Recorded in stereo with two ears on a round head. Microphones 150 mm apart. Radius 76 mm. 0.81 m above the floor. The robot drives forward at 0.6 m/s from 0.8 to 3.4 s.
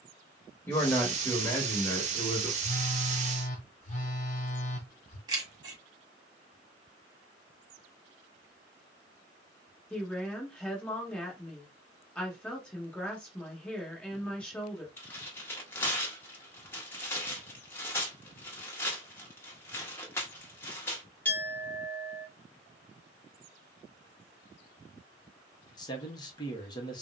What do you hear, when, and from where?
0.7 s a man speaking: 15° left (ahead or behind), 0.9 m; by 2.5 s 10° left (ahead or behind), 1.7 m
2.6 s a phone buzzing: 55° left (ahead or behind), 1.0 m; by 5.2 s 40° left (ahead or behind), 1.2 m
5.3 s keys jangling: 25° right (ahead or behind), 1.4 m
9.9 s a woman speaking: 5° left (ahead or behind), 1.1 m
15.0 s tearing paper: 15° left (ahead or behind), 0.8 m
21.2 s a clink: 10° left (ahead or behind), 1.4 m
25.8 s a man speaking: 25° left (ahead or behind), 0.8 m